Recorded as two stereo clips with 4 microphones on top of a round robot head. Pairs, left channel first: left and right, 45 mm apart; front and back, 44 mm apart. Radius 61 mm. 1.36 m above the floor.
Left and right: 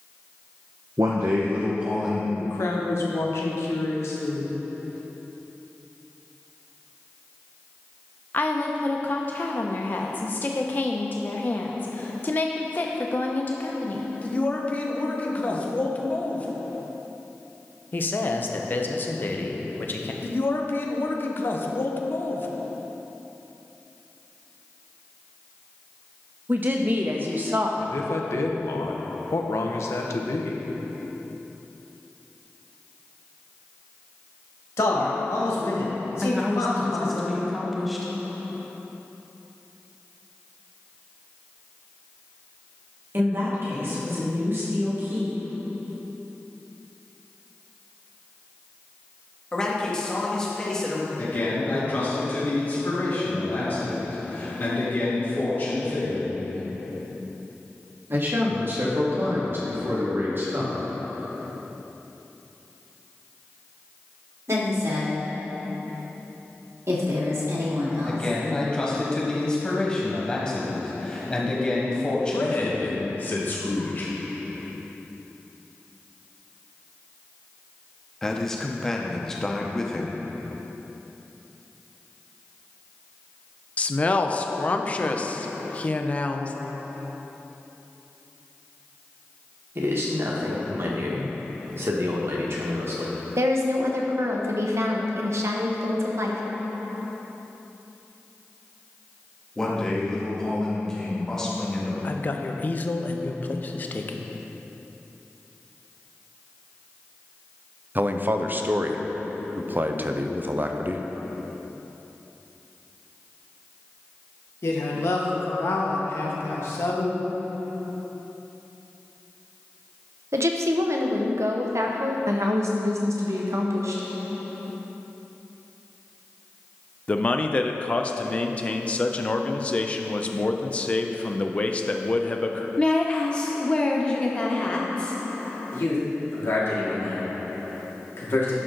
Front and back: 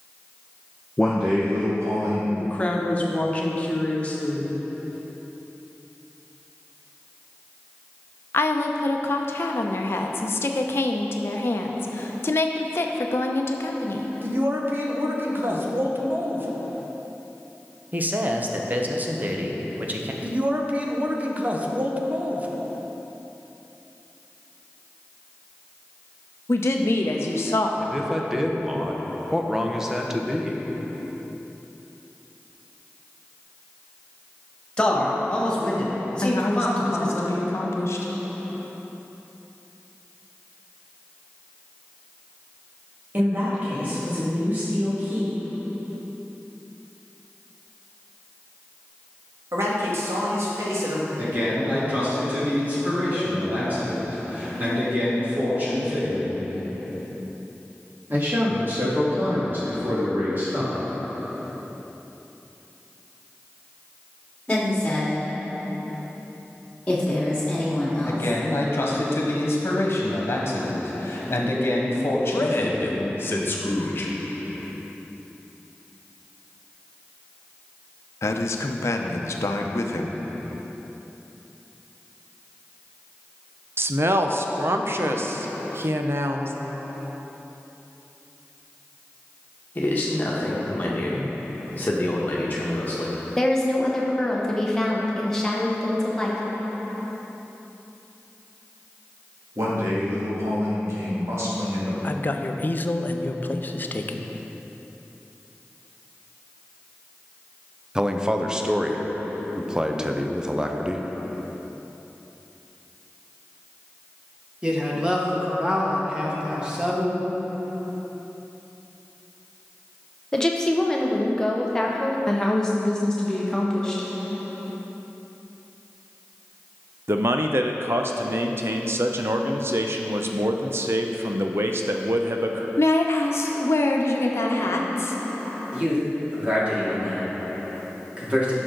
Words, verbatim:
One day, little Polly. The crowd was watching curiously. I only put a cocked hat on their heads and stick a cane into their hands to make them fit for going into company. The European working class won't move. He says that business and duty, which he can... The European working class won't move. We did meet, as you saw. And if I did, Maud, what wrong is that to thee? Dar, almost winded. Seemed impossible accomplished. In that case was a new steel key. Eradicate saw his face at a... Again, I trusted to the inspiration of accident, and again fortune failed. I shouted several times before the raid stopped. Then he said, if there is anyone else... Again, I trusted to the inspiration of accident, and again fortune failed, said Scrooge. Had his companions died with him? Smells scrumptious, he announced. It is nothing, my dear, said the old lady tremulously. There is no other pearl to be found in the shadowy fields of life. One day, little Pauline came bustling in. I've got your easel and your place is taken. Telling father's story, replied Teddy with alacrity. It had left the corral at half past seven. The gypsy woman wouldn't go without her. And how is the business to be accomplished? The money that it cost to maintain such an organization was more than saved from the waste that would have occurred. May I ask, where did you get that hat? You regarded it on hand. Conversed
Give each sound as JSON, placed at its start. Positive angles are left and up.
{"t": 1.0, "sound": "a man speaking", "azimuth_deg": -75, "distance_m": 0.8}
{"t": 2.4, "sound": "a woman speaking", "azimuth_deg": 60, "distance_m": 1.3}
{"t": 8.3, "sound": "a woman speaking", "azimuth_deg": 30, "distance_m": 0.7}
{"t": 14.2, "sound": "a man speaking", "azimuth_deg": 145, "distance_m": 1.3}
{"t": 17.9, "sound": "a man speaking", "azimuth_deg": 130, "distance_m": 1.0}
{"t": 20.2, "sound": "a man speaking", "azimuth_deg": 125, "distance_m": 1.1}
{"t": 26.5, "sound": "a woman speaking", "azimuth_deg": -35, "distance_m": 0.7}
{"t": 27.8, "sound": "a man speaking", "azimuth_deg": 100, "distance_m": 0.9}
{"t": 34.8, "sound": "a man speaking", "azimuth_deg": 70, "distance_m": 2.0}
{"t": 36.2, "sound": "a woman speaking", "azimuth_deg": 0, "distance_m": 1.2}
{"t": 43.1, "sound": "a woman speaking", "azimuth_deg": -125, "distance_m": 2.0}
{"t": 49.5, "sound": "a man speaking", "azimuth_deg": 165, "distance_m": 1.9}
{"t": 51.2, "sound": "a man speaking", "azimuth_deg": 135, "distance_m": 3.0}
{"t": 58.1, "sound": "a man speaking", "azimuth_deg": -125, "distance_m": 2.0}
{"t": 64.5, "sound": "a woman speaking", "azimuth_deg": -70, "distance_m": 2.5}
{"t": 68.0, "sound": "a man speaking", "azimuth_deg": 20, "distance_m": 1.3}
{"t": 72.3, "sound": "a man speaking", "azimuth_deg": 35, "distance_m": 1.2}
{"t": 78.2, "sound": "a man speaking", "azimuth_deg": 10, "distance_m": 0.7}
{"t": 83.8, "sound": "a woman speaking", "azimuth_deg": 150, "distance_m": 0.7}
{"t": 89.8, "sound": "a man speaking", "azimuth_deg": -55, "distance_m": 1.5}
{"t": 93.4, "sound": "a woman speaking", "azimuth_deg": -80, "distance_m": 1.1}
{"t": 99.5, "sound": "a man speaking", "azimuth_deg": 165, "distance_m": 2.5}
{"t": 102.0, "sound": "a man speaking", "azimuth_deg": 45, "distance_m": 0.6}
{"t": 108.0, "sound": "a man speaking", "azimuth_deg": -110, "distance_m": 0.6}
{"t": 114.6, "sound": "a man speaking", "azimuth_deg": 110, "distance_m": 1.8}
{"t": 120.3, "sound": "a woman speaking", "azimuth_deg": -80, "distance_m": 0.8}
{"t": 122.3, "sound": "a woman speaking", "azimuth_deg": -75, "distance_m": 1.2}
{"t": 127.1, "sound": "a man speaking", "azimuth_deg": 150, "distance_m": 0.6}
{"t": 132.8, "sound": "a woman speaking", "azimuth_deg": 20, "distance_m": 0.9}
{"t": 135.7, "sound": "a man speaking", "azimuth_deg": 120, "distance_m": 3.0}